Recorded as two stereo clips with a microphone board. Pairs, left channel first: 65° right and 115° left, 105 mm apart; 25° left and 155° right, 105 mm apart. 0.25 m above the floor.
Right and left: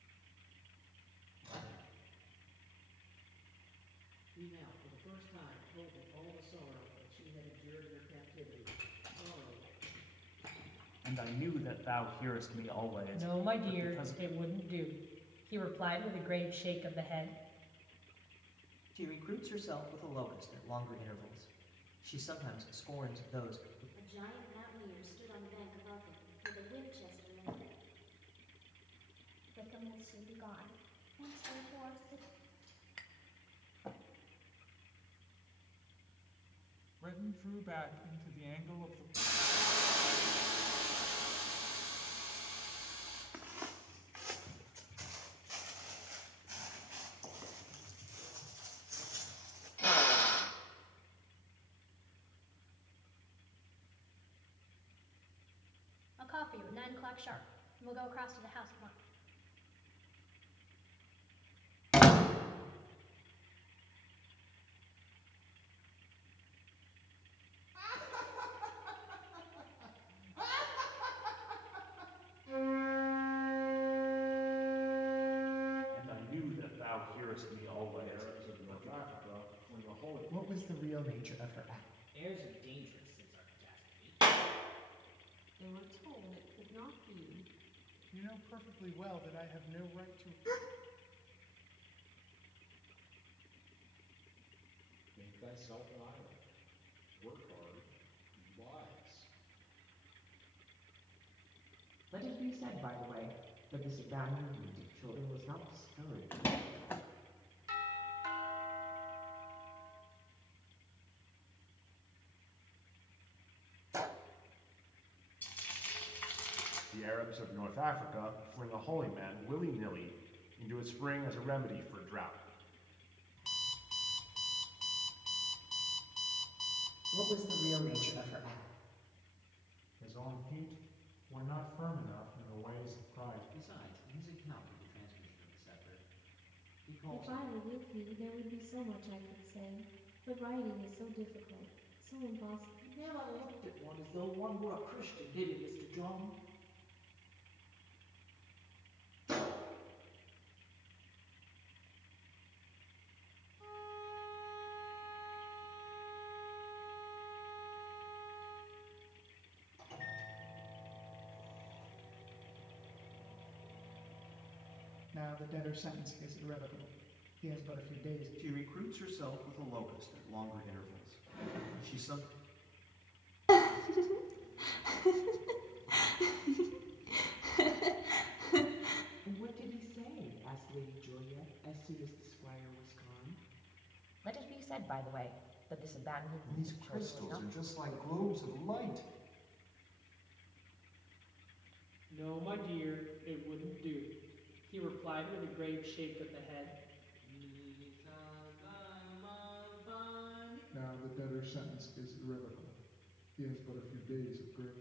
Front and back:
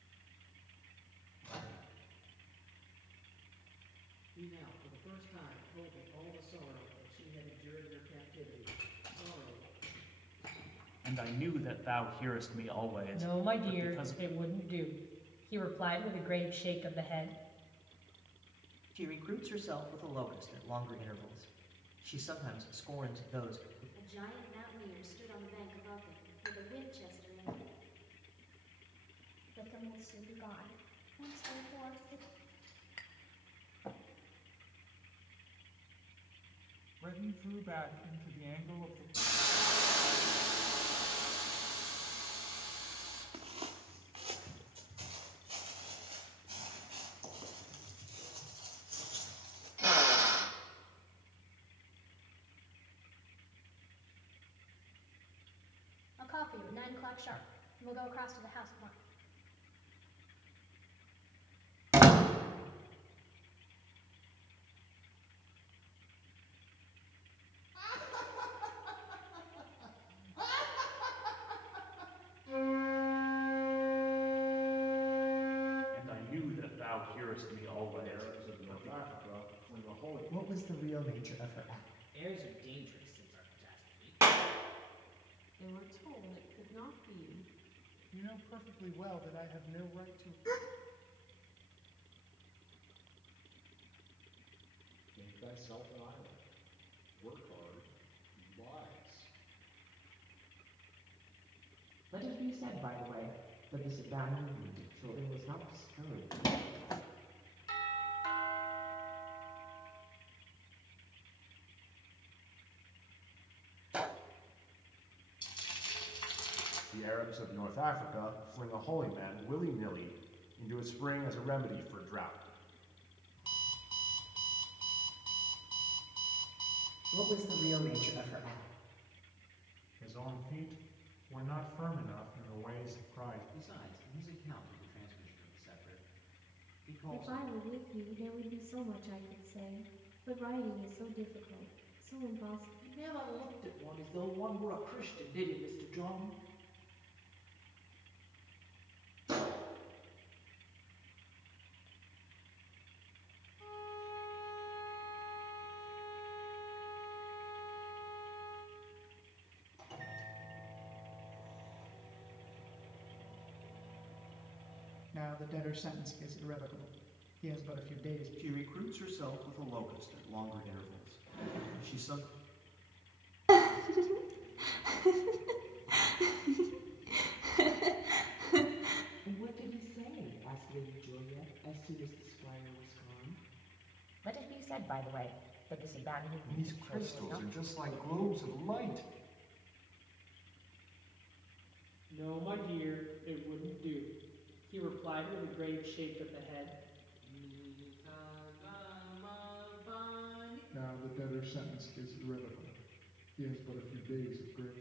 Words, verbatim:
He now, for the first time, told me all the sorrow that she had endured in her captivity. Sorrow. And I knew that thou hearest me always. No, my dear, because... it wouldn't do, he replied with a grave shake of the head. She recruits herself with a locust at longer intervals. She sometimes scorns those who... A giant mountaineer stood on the bank above them, with a Winchester in hand. Wickham will soon be gone, once therefore the... Redden drew back into the angle of the... I'll call for you at nine o'clock sharp, and we'll go across to the house at once. Thou hearest me always. What was the real nature of her act? Airs of dangerous things are catastrophe. They were told it could not be. You know perfectly well that I have no right to... Make thyself an island. Work hard. Be wise. Let it be said, by the way, that this abandonment of children was not discouraged. The Arabs of North Africa fling a holy man willy-nilly into a spring as a remedy for drought. What was the real nature of her act? His own feet were not firm enough in the ways of pride. Besides, in his account of the transmission of the scepter, he calls... If I were with you, there would be so much I could say, but writing is so difficult, so impossible. Nella looked at one as though one were a Christian, did he, Mister John? Now the debtor's sentence is irrevocable. He has but a few days. She recruits herself with a locust at longer intervals. She some... What did he say? Asked Lady Juliet, as soon as the squire was gone. Let it be said, by the way, that this abandonment... These crystals are just like globes of light. No, my dear, it wouldn't do, he replied with a grave shake of the head. Now the debtor's sentence is irrevocable. He has but a few days of grace.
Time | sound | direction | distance
1.4 | a microwave | 95° left | 2.5 m
4.3 | a man speaking | 125° left | 3.5 m
8.6 | a pop | 60° left | 3 m
11.0 | a man speaking | 70° right | 1.1 m
13.1 | a woman speaking | 70° left | 1.2 m
18.9 | a man speaking | 90° right | 1.1 m
23.9 | a woman speaking | 115° left | 4 m
26.4 | tapping | 60° left | 1.1 m
29.6 | a woman speaking | 60° left | 1.1 m
31.2 | keys jangling | 100° left | 6 m
33.0 | tapping | straight ahead | 0.8 m
37.0 | a man speaking | 165° right | 1.0 m
39.1 | a hiss | 55° left | 5.5 m
43.3 | footsteps | 175° right | 1.2 m
49.8 | a drill | 120° right | 0.8 m
56.2 | a woman speaking | 40° left | 1.3 m
61.9 | a door slam | 145° right | 1.2 m
67.8 | laughter | 50° left | 2.5 m
72.5 | a flute | 60° left | 5 m
75.9 | a man speaking | 95° left | 3.5 m
78.0 | a man speaking | 130° left | 3.5 m
80.3 | a man speaking | 40° left | 1.4 m
82.1 | a man speaking | 125° left | 3 m
84.2 | a clap | 145° left | 1.8 m
85.6 | a woman speaking | 65° left | 1.9 m
88.1 | a man speaking | 10° left | 1.2 m
90.5 | a gasp | 25° right | 1.2 m
95.2 | a man speaking | 30° left | 4.5 m
102.1 | a woman speaking | 160° left | 2 m
106.3 | a door slam | 5° right | 1.0 m
107.7 | a doorbell | 60° left | 3.5 m
113.9 | a gunshot | 135° left | 0.5 m
115.4 | frying | straight ahead | 1.3 m
116.9 | a man speaking | 40° left | 1.4 m
123.4 | an alarm clock | 20° left | 1.2 m
127.1 | a man speaking | 130° left | 4.5 m
130.0 | a man speaking | 40° right | 2.5 m
133.5 | a man speaking | 20° right | 2.5 m
137.1 | a woman speaking | 135° left | 3 m
142.8 | a woman speaking | 100° left | 4 m
149.3 | a gunshot | 160° left | 1.9 m
153.6 | a violin | 70° left | 2 m
159.8 | a microwave | 115° left | 6.5 m
165.1 | a man speaking | 105° left | 2 m
168.4 | a man speaking | 145° left | 2.5 m
171.3 | a drawer | 30° left | 7 m
173.5 | a giggle | 115° right | 0.9 m
179.2 | a woman speaking | 10° left | 2 m
184.2 | a woman speaking | 5° right | 1.0 m
186.5 | a man speaking | 45° right | 2 m
192.1 | a woman speaking | 145° left | 4.5 m
197.2 | singing | 95° left | 6 m
200.7 | a man speaking | 15° right | 3 m